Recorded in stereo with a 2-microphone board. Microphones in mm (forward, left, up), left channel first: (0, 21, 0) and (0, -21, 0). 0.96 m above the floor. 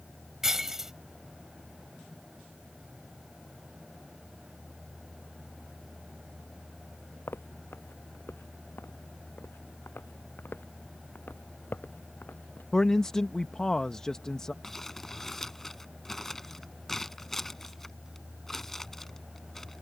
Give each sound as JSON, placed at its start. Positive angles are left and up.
{"t": 0.4, "sound": "breaking glass", "side_deg": -15}
{"t": 7.3, "sound": "footsteps", "side_deg": 80}
{"t": 12.7, "sound": "a man speaking", "side_deg": 20}
{"t": 14.6, "sound": "crumpling", "side_deg": 5}